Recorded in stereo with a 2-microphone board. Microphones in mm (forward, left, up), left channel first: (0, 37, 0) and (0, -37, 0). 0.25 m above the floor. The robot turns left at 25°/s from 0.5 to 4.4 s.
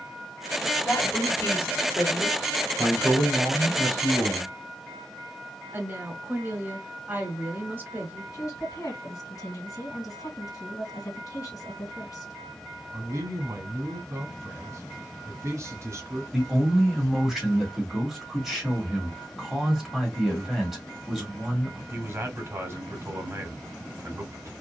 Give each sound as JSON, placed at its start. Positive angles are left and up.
{"t": 0.8, "sound": "a woman speaking", "azimuth_deg": 80, "distance_m": 1.9}
{"t": 2.8, "sound": "a man speaking", "azimuth_deg": -55, "distance_m": 1.1}
{"t": 5.7, "sound": "a woman speaking", "side_deg": -30, "distance_m": 1.0}
{"t": 8.3, "sound": "a woman speaking", "side_deg": 50, "distance_m": 2.5}
{"t": 12.9, "sound": "a man speaking", "side_deg": -40, "distance_m": 1.7}
{"t": 16.3, "sound": "a man speaking", "side_deg": -5, "distance_m": 1.5}
{"t": 21.9, "sound": "a man speaking", "side_deg": -35, "distance_m": 1.7}